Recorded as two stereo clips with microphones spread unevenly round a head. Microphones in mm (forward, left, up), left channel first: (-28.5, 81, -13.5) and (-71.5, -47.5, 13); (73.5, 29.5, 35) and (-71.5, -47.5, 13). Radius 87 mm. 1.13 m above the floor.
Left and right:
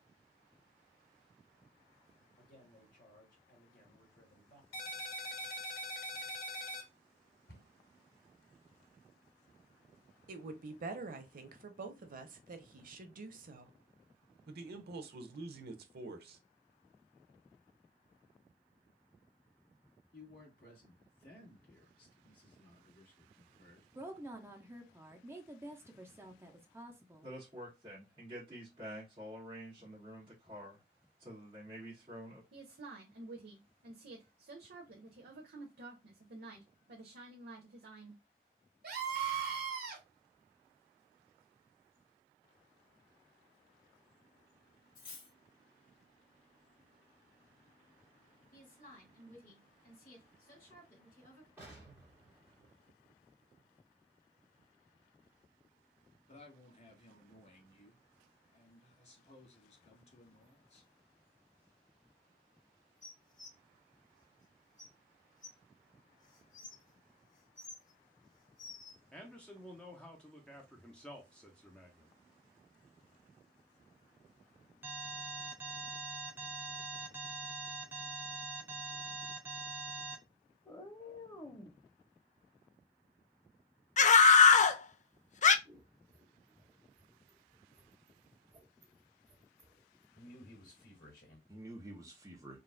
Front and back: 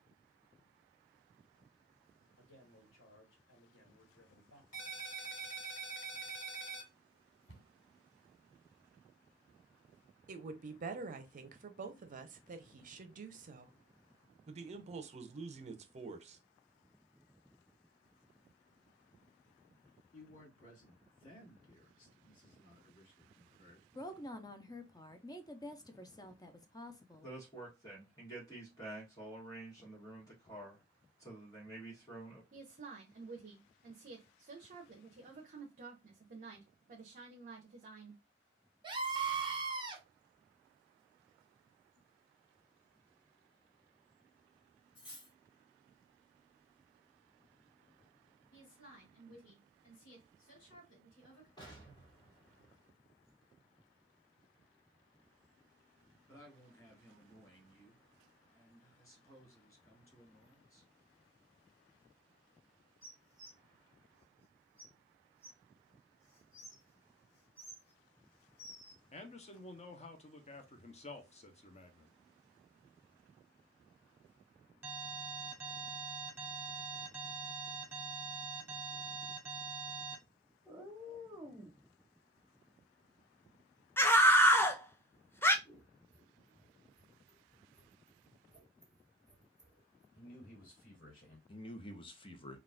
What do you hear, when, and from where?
2.4 s a man speaking: 30° left, 1.6 m
4.7 s a ringtone: 50° left, 2 m
7.5 s a cupboard door: 50° left, 2.5 m
10.3 s a woman speaking: 130° right, 0.7 m
14.5 s a man speaking: 105° right, 0.7 m
20.1 s a man speaking: 40° left, 1.9 m
23.9 s a woman speaking: 30° right, 0.6 m
27.2 s a man speaking: 45° right, 1.4 m
32.5 s a woman speaking: 115° right, 0.7 m
38.8 s a scream: 100° right, 1.1 m
45.0 s cutlery clinking: 90° left, 1.8 m
48.5 s a woman speaking: 55° left, 2.5 m
51.6 s an explosion: 35° right, 1.3 m
56.3 s a man speaking: 105° left, 1.7 m
63.0 s dishes clattering: 100° left, 1.1 m
69.1 s a man speaking: 10° left, 0.6 m
74.8 s an alarm: 170° left, 1.1 m
80.7 s a cat meowing: 130° left, 0.7 m
84.0 s a scream: 105° left, 0.6 m
85.7 s scissors: 45° right, 1.9 m
90.2 s a man speaking: 65° left, 1.9 m
91.5 s a man speaking: 35° right, 0.7 m